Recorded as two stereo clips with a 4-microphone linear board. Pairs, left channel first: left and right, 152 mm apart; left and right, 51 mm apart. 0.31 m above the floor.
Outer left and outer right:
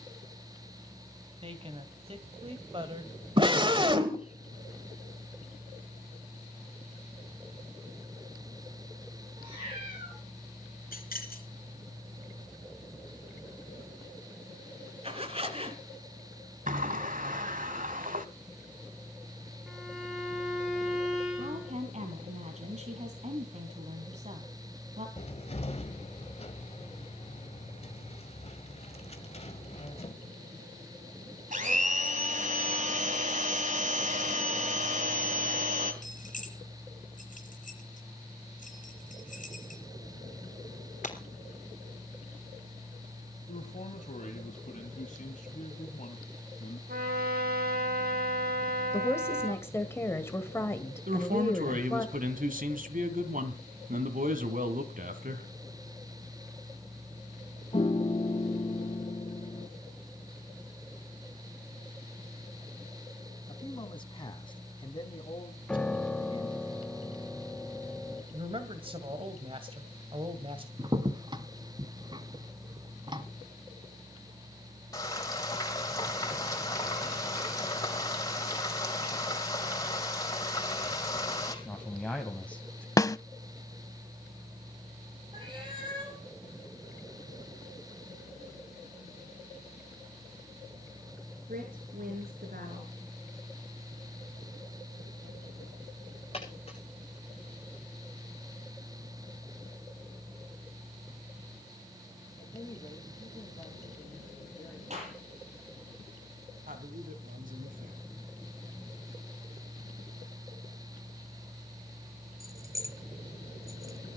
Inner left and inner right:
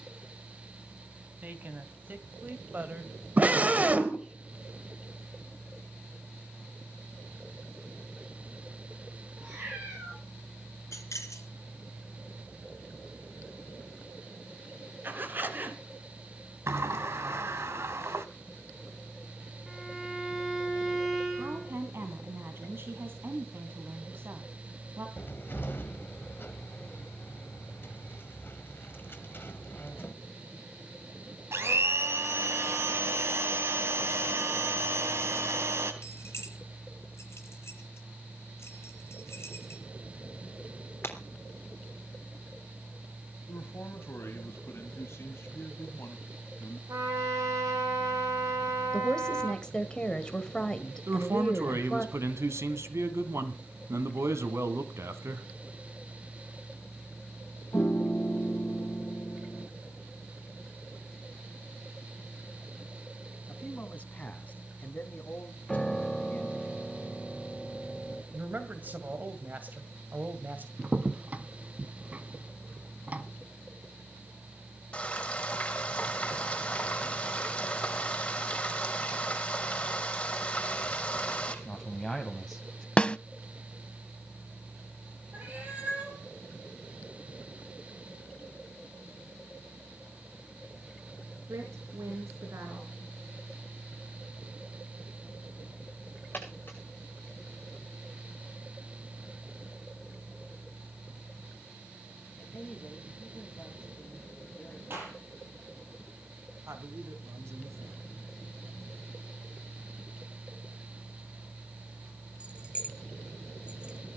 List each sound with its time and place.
1.4 s a woman speaking: 35° right (ahead or behind), 2.5 m; by 4.4 s 5° right (ahead or behind), 2.5 m
3.4 s a scream: 35° right (ahead or behind), 1.1 m
9.4 s a cat meowing: 30° right (ahead or behind), 9.5 m
10.9 s keys jangling: 75° left (ahead or behind), 3 m
15.0 s a zipper: 40° right (ahead or behind), 1.8 m
16.7 s a sliding door: 60° right (ahead or behind), 1.3 m
19.7 s a violin: 5° right (ahead or behind), 4.5 m
21.3 s a woman speaking: 50° right (ahead or behind), 2 m
25.2 s a cupboard door: 45° left (ahead or behind), 1.5 m
31.5 s a blender: 60° right (ahead or behind), 2.5 m
36.0 s keys jangling: 55° left (ahead or behind), 5.5 m
41.0 s breaking glass: 55° left (ahead or behind), 3.5 m
43.5 s a man speaking: 55° left (ahead or behind), 1.8 m
46.9 s a trumpet: 90° right, 3.5 m
48.9 s a woman speaking: 15° left (ahead or behind), 1.6 m
51.1 s a man speaking: 65° right (ahead or behind), 2.5 m
57.7 s a piano: 35° left (ahead or behind), 1.2 m
63.5 s a man speaking: 35° left (ahead or behind), 2.5 m
65.7 s a piano: 5° left (ahead or behind), 0.6 m
68.3 s a man speaking: 35° right (ahead or behind), 2.0 m
70.8 s a crack: 30° right (ahead or behind), 1.6 m
74.9 s frying: 25° left (ahead or behind), 3.5 m
81.7 s a man speaking: 10° left (ahead or behind), 1.7 m
83.0 s a snare drum: 20° left (ahead or behind), 0.5 m
85.3 s a cat meowing: 30° right (ahead or behind), 5 m
91.5 s a woman speaking: 75° right (ahead or behind), 4 m
96.3 s a dropped coin: 40° left (ahead or behind), 9 m
102.4 s a woman speaking: 20° left (ahead or behind), 7.5 m
104.9 s a clap: 45° right (ahead or behind), 8.5 m
106.7 s a man speaking: 65° right (ahead or behind), 2.5 m
112.4 s keys jangling: 20° right (ahead or behind), 1.6 m